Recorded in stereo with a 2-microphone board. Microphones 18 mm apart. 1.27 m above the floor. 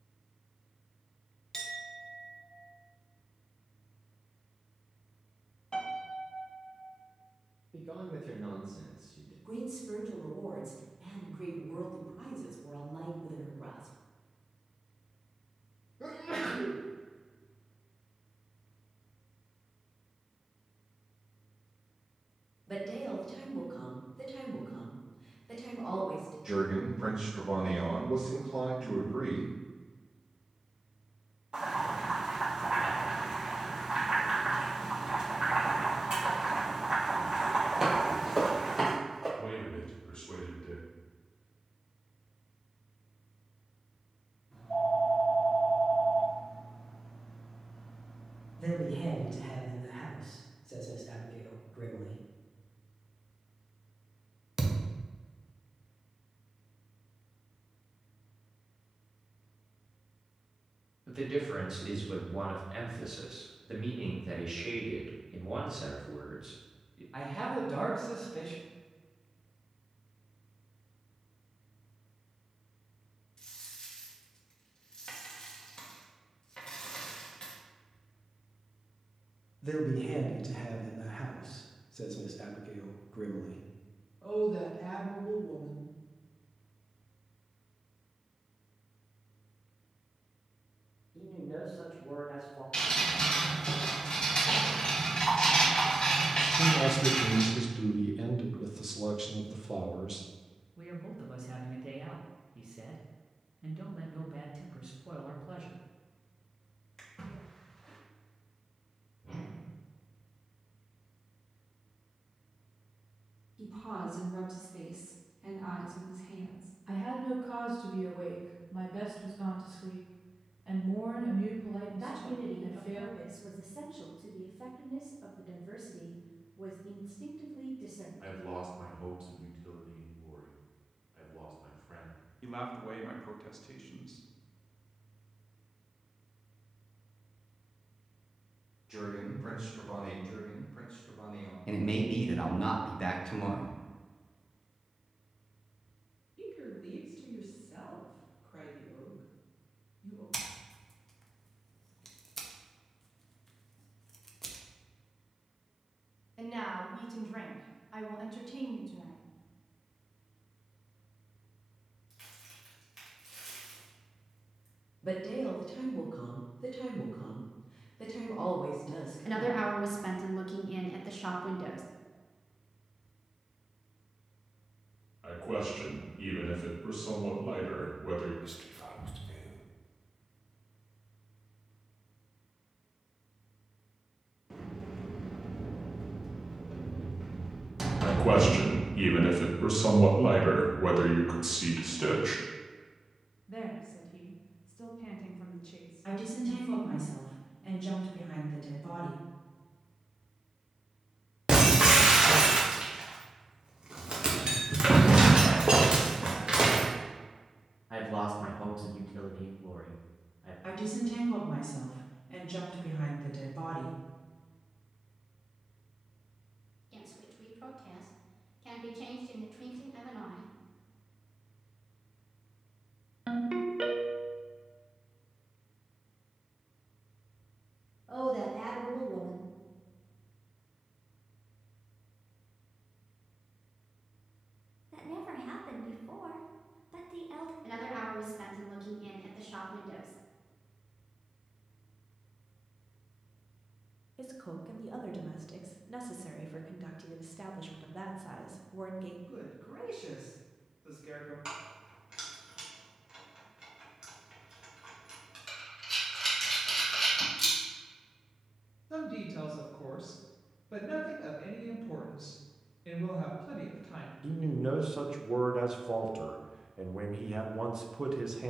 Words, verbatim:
Be gone with your nonsense, you did. Great spiritual rewards and great worldly prizes were alike within her grasp. But Dale, the time will come, the time will come, the time always did. Jurgen, Prince Stravonion, was inclined to agree. Wait a minute, persuaded Dick. They'll be handy to have in the house, says Miss Abigail grimly. The difference is but one of emphasis, the meaning that is shaded in one set of words. I have a dark suspicion. They'll be handy to have in the house, says Miss Abigail grimly. Oh, that admirable woman. He knew no such word as false. King Oscar finished his duty, ended with the selection of the flowers. We are both of us having a day out, he said, and don't let no bad temper spoil our pleasure. He paused and rubbed his face and eyes with his hands. I had no cause to be awake. My best was gone to sleep. And mourn a new politeness. That unity of purpose was essential to the effectiveness of the diversity, was instinctively discerned. I have lost my hopes of utility and glory. I have lost my friend. He laughed away my protestations. Jurgen, Prince Stravonion, Jurgen, Prince Stravonion. And it may be that I'll not be back tomorrow. Keep your leaves to yourself, cried the oak. You oak. And now, eat and drink. I will entertain you tonight. But Dale, the time will come, the time will come. The time always does come. Another hour was spent in looking in at the shop windows. I question, even if it were somewhat lighter, whether Mister Faust knew. I question, even if it were somewhat lighter, whether you could see the stitch. There, said he, still panting from the chase. I disentangled myself and jumped behind the dead body. I have lost my hopes of utility and glory. I, I disentangled myself and jumped behind the dead body. Against which we protest, can be changed in the twinkling of an eye. Oh, that admirable woman. That never happened before, but the elder... Another hour was spent in looking in at the shop windows. His cook and the other domestics, necessary for conducting an establishment of that size, were engaged. Good gracious, the scarecrow... Some details, of course, but nothing of any importance, and we'll have plenty of time. He knew no such word as falter, and when he had once put his hand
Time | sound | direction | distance
1.5 | a clink | 30° left (ahead or behind) | 0.7 m
5.7 | a piano | 45° left (ahead or behind) | 0.6 m
7.7 | a man speaking | 45° right (ahead or behind) | 0.6 m
9.4 | a woman speaking | 50° right (ahead or behind) | 1.7 m
16.0 | a sneeze | 40° left (ahead or behind) | 0.6 m
22.7 | a woman speaking | 15° left (ahead or behind) | 1.8 m
26.4 | a man speaking | 45° right (ahead or behind) | 1.2 m
31.5 | boiling | 75° right (ahead or behind) | 1.6 m
37.8 | footsteps | 15° right (ahead or behind) | 1.5 m
39.4 | a man speaking | 65° left (ahead or behind) | 1.5 m
44.5 | a phone ringing | 20° left (ahead or behind) | 1.0 m
48.6 | a man speaking | 35° left (ahead or behind) | 1.4 m
54.6 | a thud | 30° right (ahead or behind) | 0.6 m
61.1 | a man speaking | 40° right (ahead or behind) | 1.2 m
67.1 | a man speaking | 30° left (ahead or behind) | 0.9 m
73.4 | a dropped coin | 50° left (ahead or behind) | 0.8 m
79.6 | a man speaking | 25° left (ahead or behind) | 0.7 m
84.2 | a woman speaking | 30° left (ahead or behind) | 1.5 m
91.1 | a man speaking | 20° right (ahead or behind) | 1.9 m
92.7 | dripping | 75° left (ahead or behind) | 1.1 m
96.4 | a man speaking | 20° right (ahead or behind) | 0.6 m
100.8 | a man speaking | 60° right (ahead or behind) | 0.6 m
107.0 | a splash | 20° left (ahead or behind) | 1.2 m
109.2 | a whoosh | 5° right (ahead or behind) | 0.8 m
113.6 | a woman speaking | 70° right (ahead or behind) | 1.9 m
116.9 | a woman speaking | 30° right (ahead or behind) | 1.8 m
122.0 | a woman speaking | 45° right (ahead or behind) | 0.8 m
128.2 | a man speaking | 85° right | 1.5 m
132.4 | a man speaking | 10° left (ahead or behind) | 0.6 m
138.9 | a man speaking | 30° right (ahead or behind) | 2.0 m
140.2 | a man speaking | 75° left (ahead or behind) | 1.3 m
141.7 | a man speaking | 40° left (ahead or behind) | 0.6 m
146.4 | a woman speaking | 15° left (ahead or behind) | 2.0 m
150.3 | scissors | 20° left (ahead or behind) | 0.6 m
156.4 | a woman speaking | 15° left (ahead or behind) | 1.1 m
162.1 | a crack | 15° right (ahead or behind) | 1.7 m
165.0 | a woman speaking | 40° left (ahead or behind) | 0.8 m
169.2 | a woman speaking | 10° left (ahead or behind) | 0.5 m
175.2 | a man speaking | 50° right (ahead or behind) | 1.8 m
178.4 | whispering | 15° right (ahead or behind) | 0.7 m
184.5 | a sliding door | 25° right (ahead or behind) | 0.7 m
188.0 | a man speaking | 25° right (ahead or behind) | 0.8 m
193.5 | a woman speaking | 55° left (ahead or behind) | 0.8 m
196.0 | a woman speaking | 15° left (ahead or behind) | 1.6 m
201.5 | breaking glass | 55° right (ahead or behind) | 0.7 m
207.9 | a man speaking | 70° right (ahead or behind) | 0.8 m
210.6 | a woman speaking | 70° left (ahead or behind) | 1.3 m
216.9 | a woman speaking | 10° right (ahead or behind) | 1.3 m
223.3 | a ringtone | 50° right (ahead or behind) | 0.5 m
228.1 | a woman speaking | centre (ahead or behind) | 1.2 m
234.9 | a woman speaking | 80° right | 0.9 m
237.6 | a woman speaking | 50° right (ahead or behind) | 1.6 m
244.2 | a woman speaking | 10° right (ahead or behind) | 0.6 m
249.3 | a man speaking | 65° right (ahead or behind) | 1.4 m
251.4 | keys jangling | 50° right (ahead or behind) | 1.1 m
255.5 | breathing | 10° left (ahead or behind) | 1.3 m
258.9 | a woman speaking | 10° left (ahead or behind) | 0.7 m
264.2 | a man speaking | 35° right (ahead or behind) | 0.5 m